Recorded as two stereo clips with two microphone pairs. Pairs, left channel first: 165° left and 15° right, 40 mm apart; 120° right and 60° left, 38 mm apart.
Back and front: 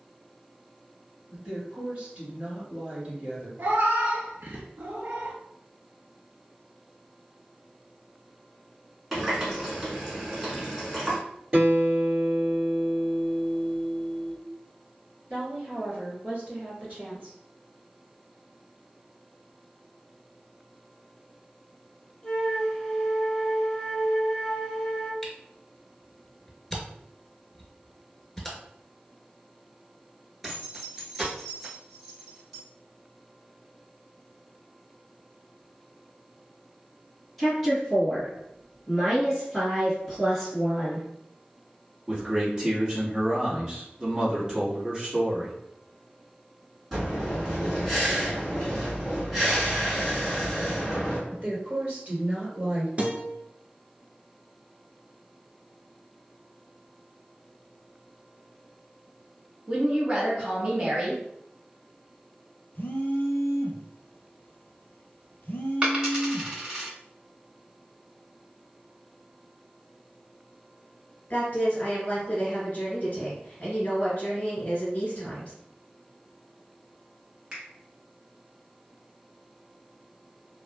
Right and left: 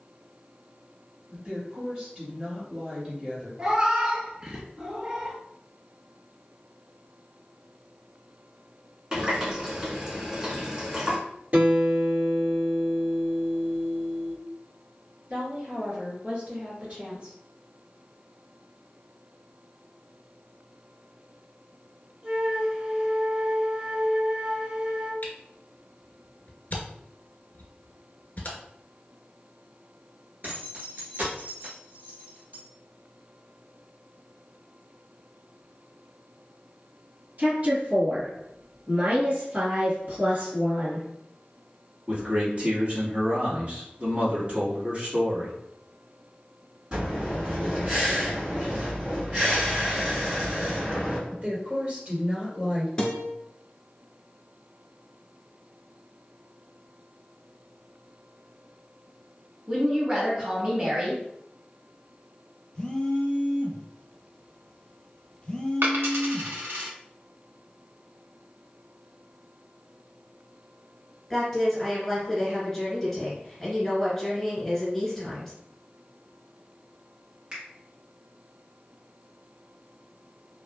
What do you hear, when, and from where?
1.3 s a woman speaking: 20° left, 1.7 m
3.6 s a cat meowing: straight ahead, 0.6 m
9.1 s a running tap: 50° left, 1.0 m
11.5 s a guitar: 35° left, 1.7 m
15.3 s a woman speaking: 20° left, 1.6 m
22.2 s a flute: 105° left, 0.6 m
25.2 s a camera shutter: 120° right, 0.7 m
30.4 s keys jangling: 65° left, 1.3 m
37.4 s a woman speaking: 70° left, 1.9 m
42.1 s a man speaking: 35° left, 1.7 m
46.9 s breathing: 65° left, 1.7 m
51.3 s a woman speaking: 20° left, 1.8 m
53.0 s a guitar: 55° right, 0.9 m
59.7 s a woman speaking: 20° left, 1.4 m
62.8 s a phone buzzing: 175° left, 0.6 m
65.8 s a dropped coin: 50° left, 1.6 m
71.3 s a woman speaking: 170° left, 1.4 m
77.5 s a finger snap: 30° left, 1.1 m